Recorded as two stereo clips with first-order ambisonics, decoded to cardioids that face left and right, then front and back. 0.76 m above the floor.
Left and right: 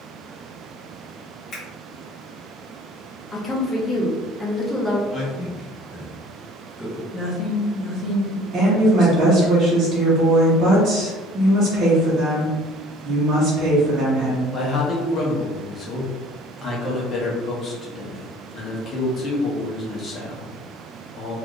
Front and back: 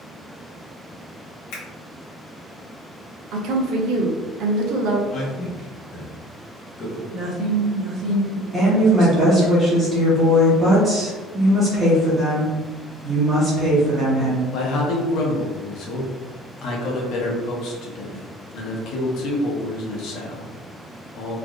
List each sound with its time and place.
1.5 s a finger snap: 25° left, 1.3 m
3.3 s a woman speaking: 165° left, 0.6 m
5.1 s a man speaking: 5° left, 0.7 m
7.1 s a woman speaking: 140° left, 0.8 m
8.5 s a woman speaking: 120° right, 0.9 m
14.5 s a man speaking: 30° left, 0.8 m